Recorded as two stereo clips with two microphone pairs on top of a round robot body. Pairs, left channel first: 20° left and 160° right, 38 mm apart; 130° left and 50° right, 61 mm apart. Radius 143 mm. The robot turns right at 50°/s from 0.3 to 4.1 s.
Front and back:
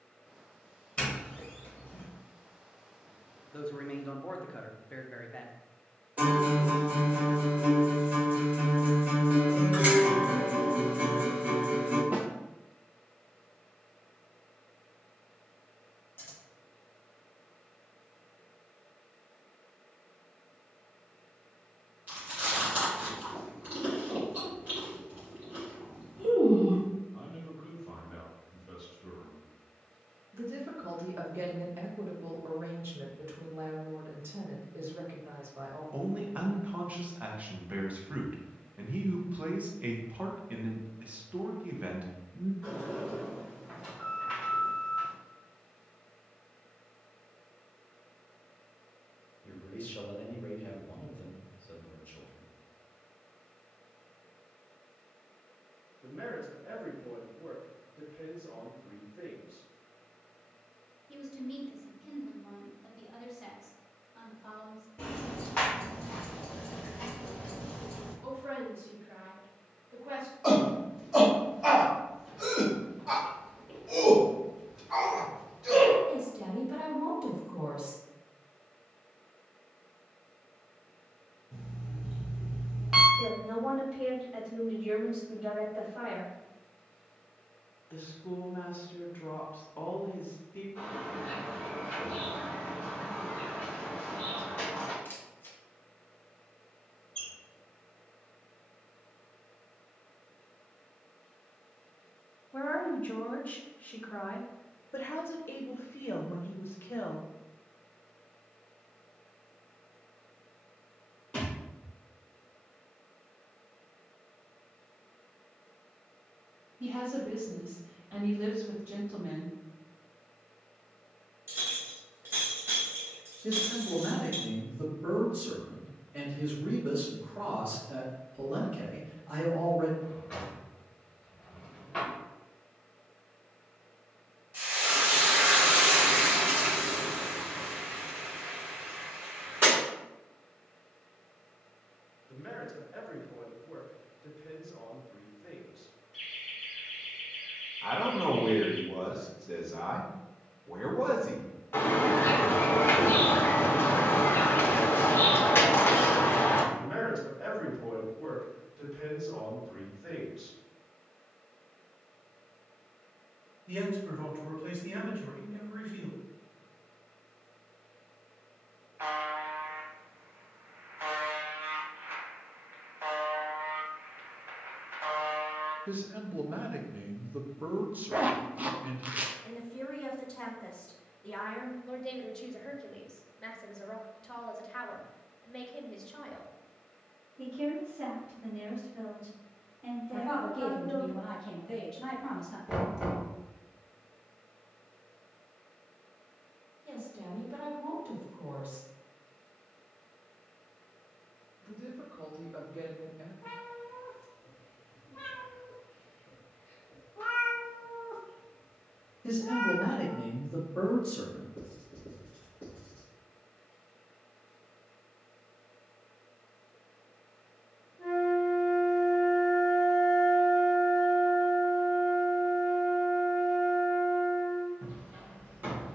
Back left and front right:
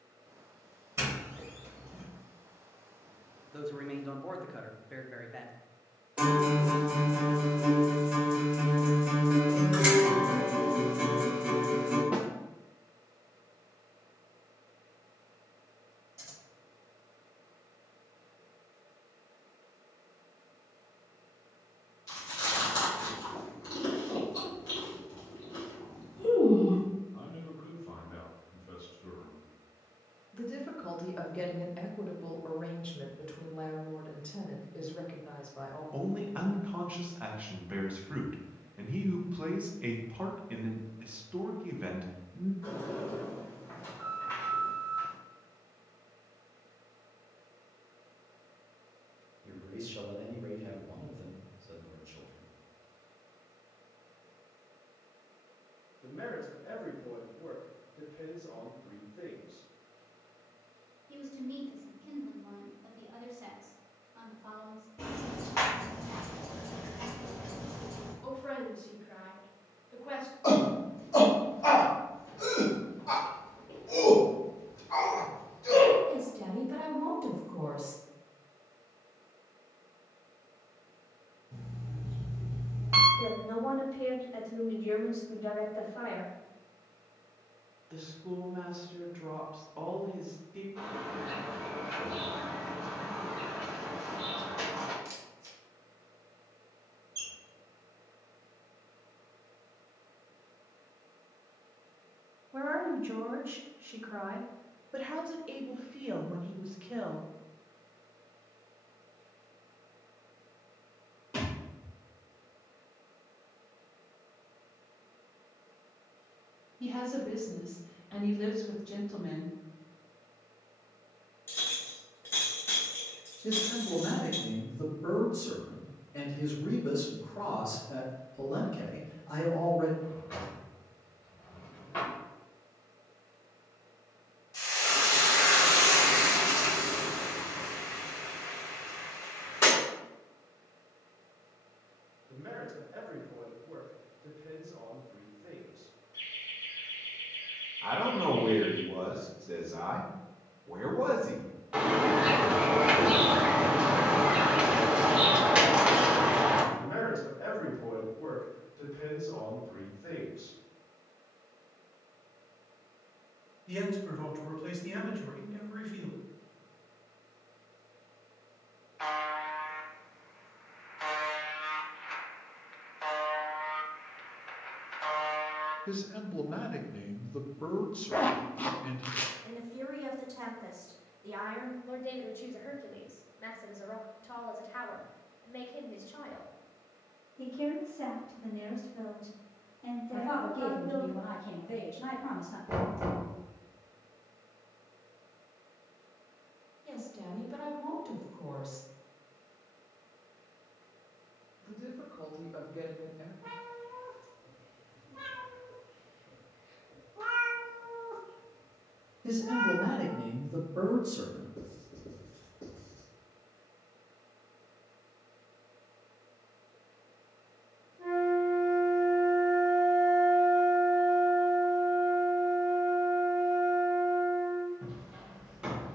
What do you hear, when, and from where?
1.0 s a doorbell: 25° right, 1.8 m; by 2.0 s 30° left, 1.8 m
3.5 s a man speaking: straight ahead, 0.7 m; by 5.5 s 30° left, 0.7 m
6.2 s a guitar: 115° right, 1.3 m
12.1 s a snare drum: 115° right, 0.8 m
16.2 s scissors: 10° right, 1.0 m
22.1 s chewing: 150° left, 1.2 m
27.1 s a man speaking: 100° left, 1.0 m
30.3 s a woman speaking: 155° right, 0.9 m
35.9 s a man speaking: 110° right, 0.8 m
42.6 s a sliding door: 130° left, 1.8 m
49.4 s a man speaking: 25° right, 1.1 m
56.0 s a man speaking: 140° left, 0.6 m
61.1 s a woman speaking: 80° right, 1.5 m
65.0 s ticking: 90° left, 0.7 m
68.2 s a woman speaking: 155° right, 1.1 m
70.4 s a shout: 120° left, 1.6 m
76.1 s a woman speaking: 90° right, 1.4 m
81.5 s an alarm clock: 90° right, 0.7 m
83.2 s a woman speaking: 130° left, 1.2 m
87.9 s a woman speaking: straight ahead, 1.0 m
90.8 s a bird: straight ahead, 0.8 m
95.0 s a camera shutter: 15° right, 0.7 m
97.2 s a squeak: 45° right, 0.9 m
102.5 s a woman speaking: 20° right, 0.9 m
104.9 s a woman speaking: 20° left, 0.6 m
111.3 s a thud: 90° left, 0.9 m
116.8 s a woman speaking: 150° right, 1.5 m
121.5 s a clink: 175° right, 0.8 m
123.4 s a man speaking: 150° left, 1.7 m
130.0 s a drawer: 90° left, 0.8 m
134.5 s frying: 155° left, 0.7 m
139.6 s breaking glass: 165° left, 2.0 m
142.3 s a man speaking: 65° right, 1.0 m
146.1 s laughter: 110° left, 1.7 m
147.8 s a man speaking: 75° right, 0.7 m
151.7 s a bird: 20° left, 0.6 m
156.7 s a man speaking: 125° left, 1.8 m
163.7 s a man speaking: 130° right, 1.5 m
169.0 s a buzzer: 140° right, 0.6 m
175.9 s a man speaking: 155° right, 0.7 m
178.1 s a zipper: 165° right, 0.6 m
179.4 s a woman speaking: 45° right, 1.1 m
181.9 s a woman speaking: 85° left, 0.8 m
187.4 s a woman speaking: 150° left, 2.0 m
190.1 s a woman speaking: 95° left, 1.1 m
192.7 s knocking: 90° right, 1.7 m
196.8 s a woman speaking: 130° right, 1.4 m
201.6 s a woman speaking: 155° left, 1.7 m
203.4 s a cat meowing: 5° right, 0.6 m
209.2 s a man speaking: 55° right, 0.8 m
211.6 s writing: 160° left, 1.5 m
218.0 s a flute: 110° right, 1.3 m
224.8 s hammering: 125° right, 0.6 m